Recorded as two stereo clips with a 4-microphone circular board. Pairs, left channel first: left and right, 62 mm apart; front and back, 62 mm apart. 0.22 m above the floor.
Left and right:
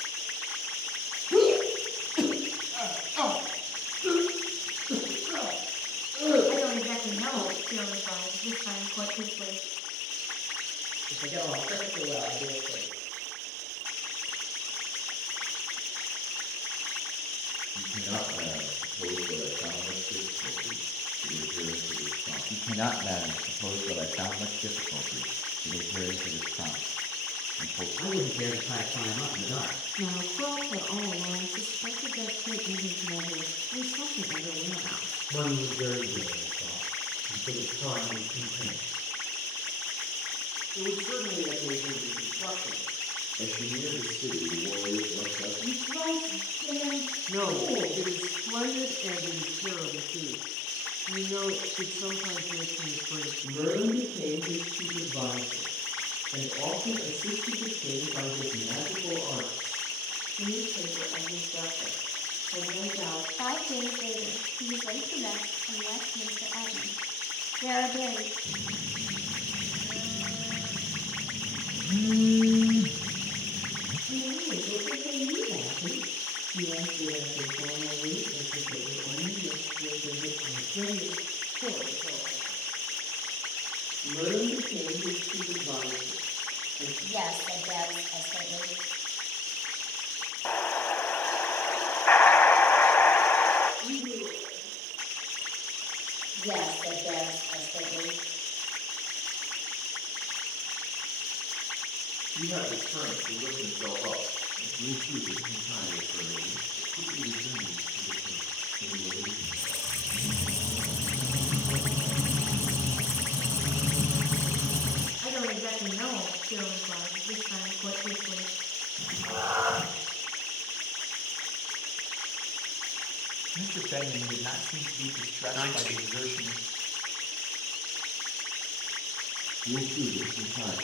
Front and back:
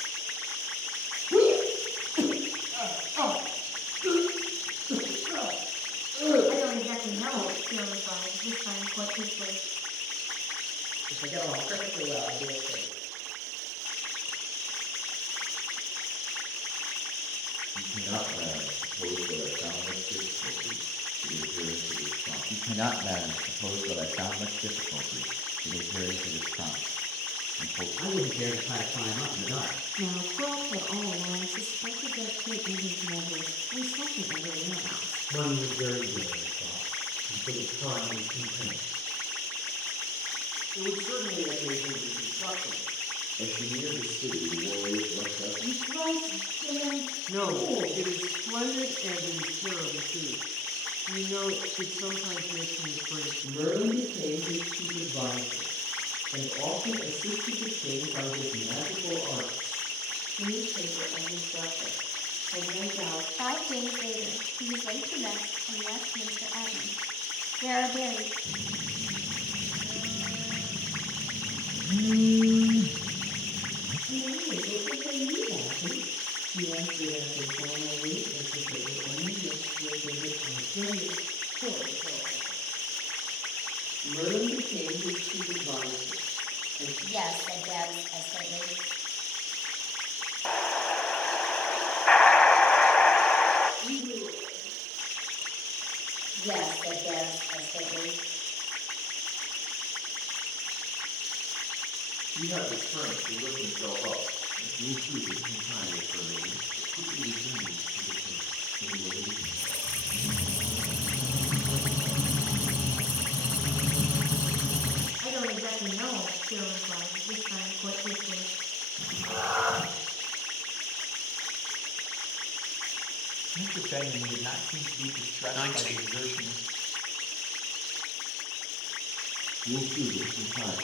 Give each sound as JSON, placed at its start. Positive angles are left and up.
{"t": 1.3, "sound": "a shout", "azimuth_deg": 175, "distance_m": 1.4}
{"t": 6.5, "sound": "a woman speaking", "azimuth_deg": 145, "distance_m": 2.5}
{"t": 11.1, "sound": "a man speaking", "azimuth_deg": -115, "distance_m": 3.5}
{"t": 17.8, "sound": "a man speaking", "azimuth_deg": -140, "distance_m": 4.0}
{"t": 22.5, "sound": "a man speaking", "azimuth_deg": 120, "distance_m": 1.1}
{"t": 28.0, "sound": "a man speaking", "azimuth_deg": 70, "distance_m": 6.5}
{"t": 30.0, "sound": "a woman speaking", "azimuth_deg": 160, "distance_m": 1.9}
{"t": 35.3, "sound": "a man speaking", "azimuth_deg": 55, "distance_m": 3.0}
{"t": 40.8, "sound": "a man speaking", "azimuth_deg": 95, "distance_m": 7.0}
{"t": 43.4, "sound": "a man speaking", "azimuth_deg": 130, "distance_m": 4.5}
{"t": 45.6, "sound": "a woman speaking", "azimuth_deg": 120, "distance_m": 3.5}
{"t": 47.3, "sound": "a woman speaking", "azimuth_deg": -110, "distance_m": 1.6}
{"t": 53.4, "sound": "a woman speaking", "azimuth_deg": -145, "distance_m": 4.0}
{"t": 60.4, "sound": "a woman speaking", "azimuth_deg": 85, "distance_m": 5.5}
{"t": 63.4, "sound": "a woman speaking", "azimuth_deg": 85, "distance_m": 1.4}
{"t": 68.5, "sound": "a phone buzzing", "azimuth_deg": 175, "distance_m": 0.8}
{"t": 74.1, "sound": "a woman speaking", "azimuth_deg": -85, "distance_m": 5.5}
{"t": 80.7, "sound": "a woman speaking", "azimuth_deg": -175, "distance_m": 4.0}
{"t": 84.0, "sound": "a woman speaking", "azimuth_deg": -95, "distance_m": 5.5}
{"t": 87.0, "sound": "a woman speaking", "azimuth_deg": -105, "distance_m": 1.9}
{"t": 90.5, "sound": "an explosion", "azimuth_deg": 65, "distance_m": 0.7}
{"t": 93.8, "sound": "a woman speaking", "azimuth_deg": -100, "distance_m": 4.0}
{"t": 96.3, "sound": "a woman speaking", "azimuth_deg": -130, "distance_m": 7.0}
{"t": 102.3, "sound": "a man speaking", "azimuth_deg": -110, "distance_m": 5.5}
{"t": 104.8, "sound": "a man speaking", "azimuth_deg": 115, "distance_m": 2.5}
{"t": 109.4, "sound": "a squeak", "azimuth_deg": -120, "distance_m": 0.9}
{"t": 115.2, "sound": "a woman speaking", "azimuth_deg": 135, "distance_m": 2.0}
{"t": 119.0, "sound": "a cat meowing", "azimuth_deg": -125, "distance_m": 1.4}
{"t": 123.5, "sound": "a man speaking", "azimuth_deg": 0, "distance_m": 1.5}
{"t": 125.5, "sound": "a man speaking", "azimuth_deg": -65, "distance_m": 1.1}
{"t": 129.7, "sound": "a man speaking", "azimuth_deg": -125, "distance_m": 5.0}